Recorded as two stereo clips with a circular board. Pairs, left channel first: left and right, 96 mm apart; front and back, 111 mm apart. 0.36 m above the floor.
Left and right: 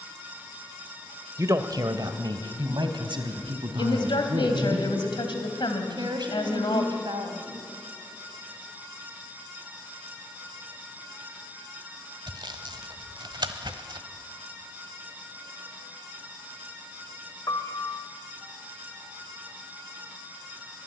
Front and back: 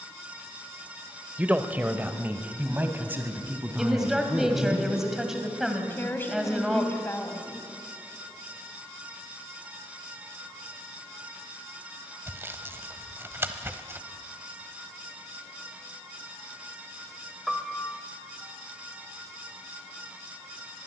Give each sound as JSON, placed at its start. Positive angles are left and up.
{"t": 1.4, "sound": "a man speaking", "azimuth_deg": -110, "distance_m": 1.0}
{"t": 3.8, "sound": "a woman speaking", "azimuth_deg": 95, "distance_m": 2.5}
{"t": 5.9, "sound": "a woman speaking", "azimuth_deg": -70, "distance_m": 2.5}
{"t": 12.3, "sound": "sawing", "azimuth_deg": -115, "distance_m": 1.0}
{"t": 17.5, "sound": "a piano", "azimuth_deg": 90, "distance_m": 1.8}